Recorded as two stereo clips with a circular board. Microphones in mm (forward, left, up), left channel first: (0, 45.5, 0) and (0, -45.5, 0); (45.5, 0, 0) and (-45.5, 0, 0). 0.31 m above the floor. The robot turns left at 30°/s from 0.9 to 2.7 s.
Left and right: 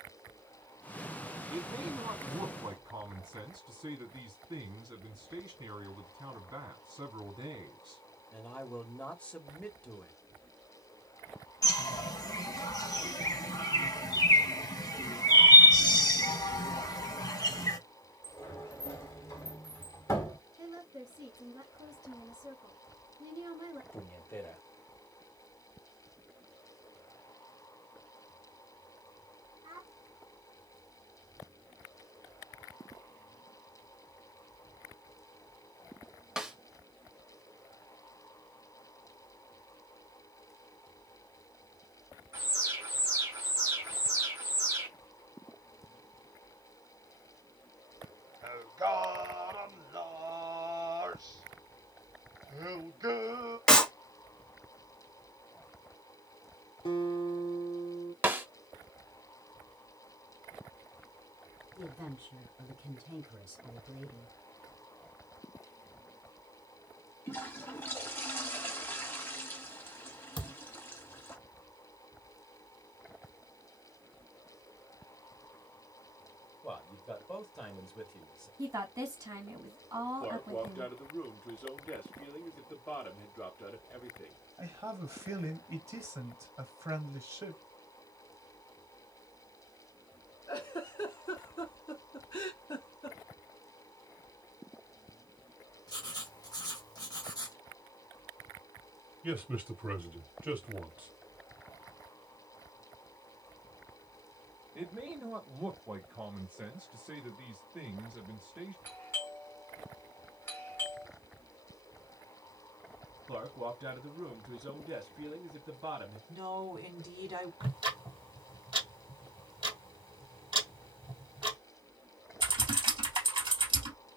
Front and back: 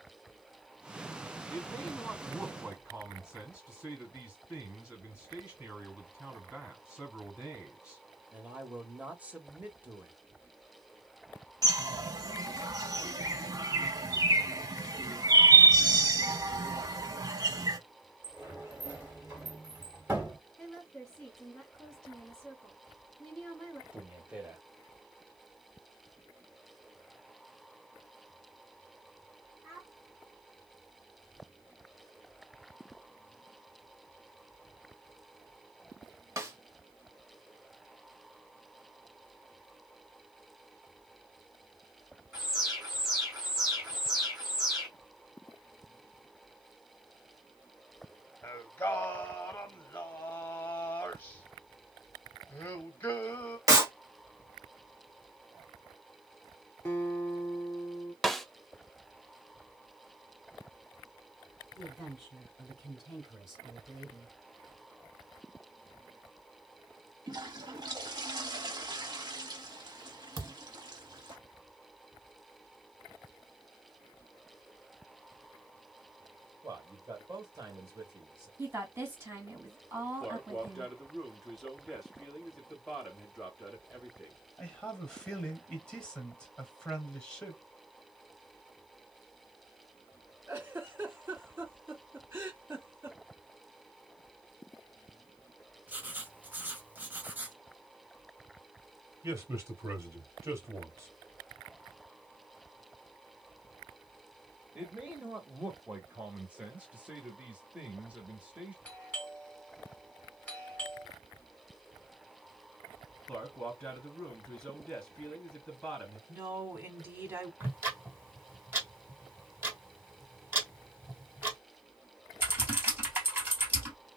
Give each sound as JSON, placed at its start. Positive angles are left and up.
{"t": 1.5, "sound": "a man speaking", "azimuth_deg": -65, "distance_m": 2.5}
{"t": 8.3, "sound": "a man speaking", "azimuth_deg": 140, "distance_m": 1.0}
{"t": 11.6, "sound": "a bird", "azimuth_deg": 135, "distance_m": 0.7}
{"t": 18.2, "sound": "a sliding door", "azimuth_deg": 120, "distance_m": 1.9}
{"t": 20.6, "sound": "a woman speaking", "azimuth_deg": -75, "distance_m": 2.0}
{"t": 23.9, "sound": "a man speaking", "azimuth_deg": 115, "distance_m": 0.9}
{"t": 29.6, "sound": "a child speaking", "azimuth_deg": -110, "distance_m": 1.8}
{"t": 36.4, "sound": "a snare drum", "azimuth_deg": -165, "distance_m": 0.7}
{"t": 42.3, "sound": "an alarm", "azimuth_deg": -100, "distance_m": 2.5}
{"t": 48.4, "sound": "singing", "azimuth_deg": -60, "distance_m": 0.9}
{"t": 53.7, "sound": "a clap", "azimuth_deg": 165, "distance_m": 1.4}
{"t": 56.9, "sound": "a guitar", "azimuth_deg": 70, "distance_m": 1.2}
{"t": 58.2, "sound": "a snare drum", "azimuth_deg": -85, "distance_m": 0.6}
{"t": 61.8, "sound": "a woman speaking", "azimuth_deg": -95, "distance_m": 1.5}
{"t": 67.3, "sound": "a toilet flushing", "azimuth_deg": 150, "distance_m": 1.0}
{"t": 70.4, "sound": "a thud", "azimuth_deg": 125, "distance_m": 1.0}
{"t": 76.6, "sound": "a man speaking", "azimuth_deg": 165, "distance_m": 1.6}
{"t": 78.6, "sound": "a woman speaking", "azimuth_deg": -125, "distance_m": 2.0}
{"t": 80.2, "sound": "a man speaking", "azimuth_deg": 85, "distance_m": 1.6}
{"t": 84.6, "sound": "a man speaking", "azimuth_deg": -75, "distance_m": 1.4}
{"t": 90.5, "sound": "a giggle", "azimuth_deg": 125, "distance_m": 1.3}
{"t": 95.9, "sound": "writing", "azimuth_deg": 115, "distance_m": 0.9}
{"t": 99.2, "sound": "a man speaking", "azimuth_deg": -145, "distance_m": 1.5}
{"t": 104.8, "sound": "a man speaking", "azimuth_deg": -125, "distance_m": 0.9}
{"t": 108.8, "sound": "a doorbell", "azimuth_deg": 60, "distance_m": 1.4}
{"t": 113.3, "sound": "a man speaking", "azimuth_deg": -80, "distance_m": 2.5}
{"t": 116.3, "sound": "a woman speaking", "azimuth_deg": -115, "distance_m": 2.5}
{"t": 117.6, "sound": "ticking", "azimuth_deg": -115, "distance_m": 2.0}
{"t": 122.4, "sound": "typing on a keyboard", "azimuth_deg": -115, "distance_m": 1.8}